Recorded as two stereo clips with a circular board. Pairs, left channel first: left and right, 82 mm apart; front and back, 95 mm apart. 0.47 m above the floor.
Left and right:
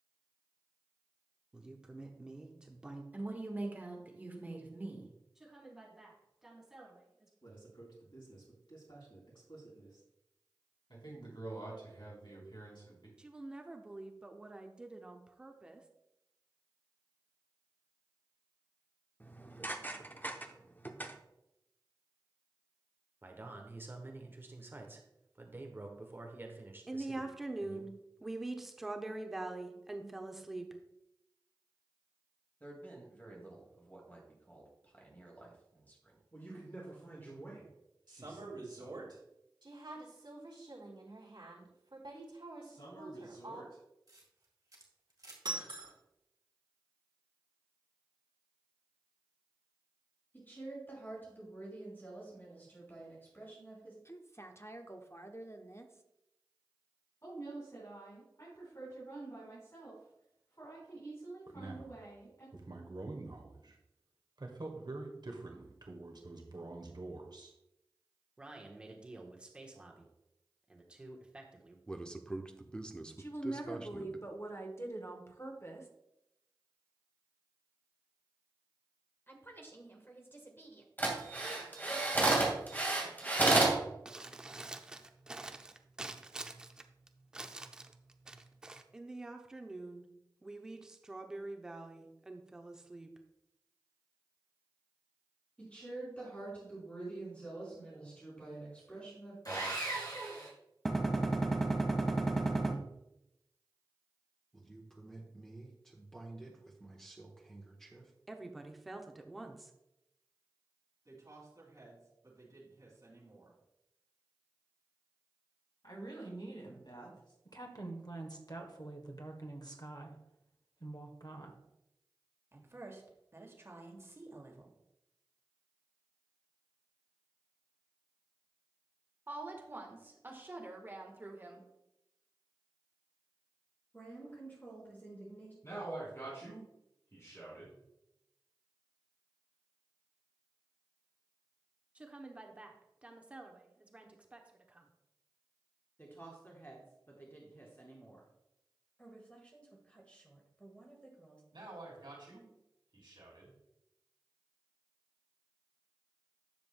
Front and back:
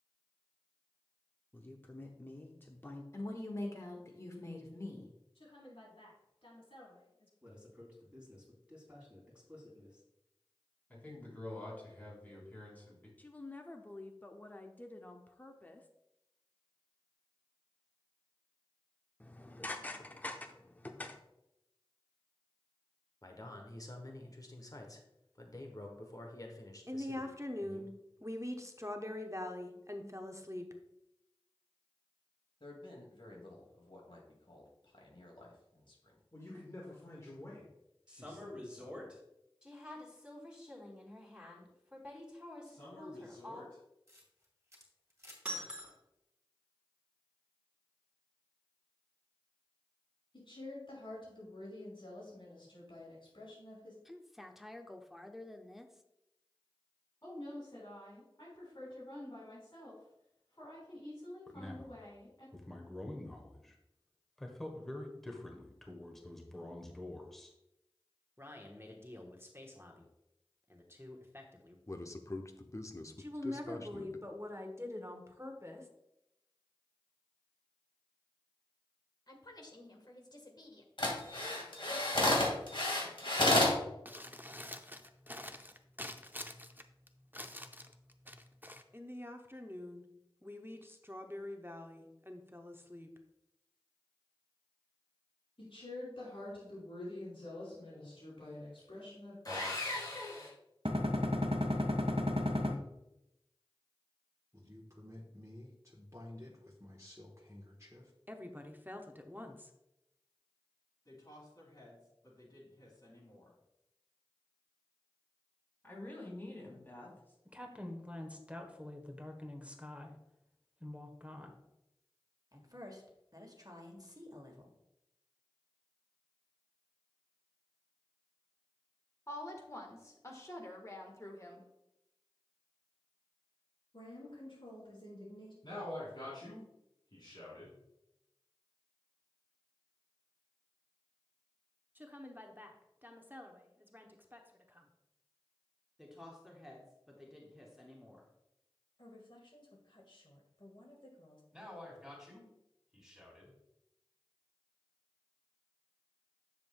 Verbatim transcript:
Will you permit me to bind? And what do you make out that you've made of me? She'll come in by the back, down the cellar way. It's... Let us approach the business with dispassionate explicitness. I think the girl ought to have the appearance of being... She will never believe but what I did it on purpose. By dawn, he saw many interesting sights, but day broke before he had finished. In the, the afternoon, we reached Strawberry Valley and fell asleep. There had been very little of what might be called pioneer life in spring. Well, you could never find your way. Summer resort? She had a silver shilling in her hand, for Betty Towers Summer told resort? Her all... He cheered the heart of the worthy and zealous minister by an expression of his... Can satire go farther than this? Oh no, said I. I prefer to run by myself, for I can easily but find now, a way. And... with my growing knowledge, I felt very differently towards those bronze doors. Ryan made a deal with Space Lobby, and the two effectively... Let us approach the business with She will never believe but what I did it on purpose. I'm punishing him for his disobedience. In the afternoon, we reached Strawberry Valley and fell asleep. He cheered the heart of the worthy and zealous minister by an expression of... Will you permit me to bind it with my silk handkerchief? Everybody felt it at once. They tossed their heads, but they didn't hiss anymore. I really need him, Beth. The captain glanced doubtfully at the darkening sky and walked on. At first, let us try and see a little. All at once, a shudder ran through him. Graham controlled his indignation. Now I've got you, he shouted. She'll come in by the back, down the cellar way, as Rent expects her to come. They tossed their heads, but they didn't hiss anymore. Her reflections were cut short, for one of the girls... Now I've got you, he shouted.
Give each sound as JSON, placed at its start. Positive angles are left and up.
{"t": 1.5, "sound": "a man speaking", "azimuth_deg": -30, "distance_m": 0.8}
{"t": 3.1, "sound": "a woman speaking", "azimuth_deg": -35, "distance_m": 1.6}
{"t": 5.3, "sound": "a woman speaking", "azimuth_deg": -5, "distance_m": 3.5}
{"t": 7.4, "sound": "a man speaking", "azimuth_deg": 105, "distance_m": 3.5}
{"t": 10.9, "sound": "a man speaking", "azimuth_deg": 70, "distance_m": 4.5}
{"t": 13.2, "sound": "a woman speaking", "azimuth_deg": -35, "distance_m": 0.8}
{"t": 19.2, "sound": "dishes clattering", "azimuth_deg": 55, "distance_m": 0.7}
{"t": 23.2, "sound": "a man speaking", "azimuth_deg": -35, "distance_m": 1.2}
{"t": 26.9, "sound": "a woman speaking", "azimuth_deg": -170, "distance_m": 0.8}
{"t": 32.6, "sound": "a man speaking", "azimuth_deg": 20, "distance_m": 2.5}
{"t": 36.3, "sound": "a man speaking", "azimuth_deg": 40, "distance_m": 1.6}
{"t": 38.1, "sound": "a man speaking", "azimuth_deg": -100, "distance_m": 2.5}
{"t": 39.6, "sound": "a woman speaking", "azimuth_deg": -100, "distance_m": 3.0}
{"t": 42.6, "sound": "a man speaking", "azimuth_deg": 70, "distance_m": 5.0}
{"t": 44.1, "sound": "a camera shutter", "azimuth_deg": -120, "distance_m": 2.5}
{"t": 45.5, "sound": "breaking glass", "azimuth_deg": -100, "distance_m": 3.0}
{"t": 50.3, "sound": "a woman speaking", "azimuth_deg": 25, "distance_m": 5.0}
{"t": 54.0, "sound": "a woman speaking", "azimuth_deg": 95, "distance_m": 0.8}
{"t": 57.2, "sound": "a woman speaking", "azimuth_deg": 50, "distance_m": 5.0}
{"t": 61.5, "sound": "a man speaking", "azimuth_deg": -85, "distance_m": 1.4}
{"t": 68.4, "sound": "a man speaking", "azimuth_deg": -150, "distance_m": 1.3}
{"t": 71.9, "sound": "a man speaking", "azimuth_deg": 20, "distance_m": 0.8}
{"t": 73.2, "sound": "a woman speaking", "azimuth_deg": 135, "distance_m": 1.3}
{"t": 79.3, "sound": "a woman speaking", "azimuth_deg": 35, "distance_m": 1.6}
{"t": 81.0, "sound": "a drill", "azimuth_deg": 25, "distance_m": 2.5}
{"t": 84.0, "sound": "crumpling", "azimuth_deg": -155, "distance_m": 0.5}
{"t": 88.9, "sound": "a woman speaking", "azimuth_deg": -160, "distance_m": 0.8}
{"t": 95.6, "sound": "a woman speaking", "azimuth_deg": 15, "distance_m": 5.0}
{"t": 99.5, "sound": "sawing", "azimuth_deg": 50, "distance_m": 3.0}
{"t": 100.8, "sound": "a gunshot", "azimuth_deg": 175, "distance_m": 1.0}
{"t": 104.5, "sound": "a man speaking", "azimuth_deg": 170, "distance_m": 1.3}
{"t": 108.3, "sound": "a woman speaking", "azimuth_deg": -175, "distance_m": 0.9}
{"t": 111.0, "sound": "a woman speaking", "azimuth_deg": -45, "distance_m": 3.5}
{"t": 115.8, "sound": "a woman speaking", "azimuth_deg": 70, "distance_m": 3.5}
{"t": 117.5, "sound": "a woman speaking", "azimuth_deg": 105, "distance_m": 1.4}
{"t": 122.5, "sound": "a woman speaking", "azimuth_deg": -140, "distance_m": 1.5}
{"t": 129.3, "sound": "a woman speaking", "azimuth_deg": -40, "distance_m": 1.5}
{"t": 133.9, "sound": "a woman speaking", "azimuth_deg": 25, "distance_m": 5.0}
{"t": 135.6, "sound": "a man speaking", "azimuth_deg": 35, "distance_m": 4.5}
{"t": 141.9, "sound": "a woman speaking", "azimuth_deg": -140, "distance_m": 1.0}
{"t": 146.0, "sound": "a woman speaking", "azimuth_deg": 105, "distance_m": 1.3}
{"t": 149.0, "sound": "a woman speaking", "azimuth_deg": 15, "distance_m": 2.0}
{"t": 151.5, "sound": "a man speaking", "azimuth_deg": -95, "distance_m": 3.5}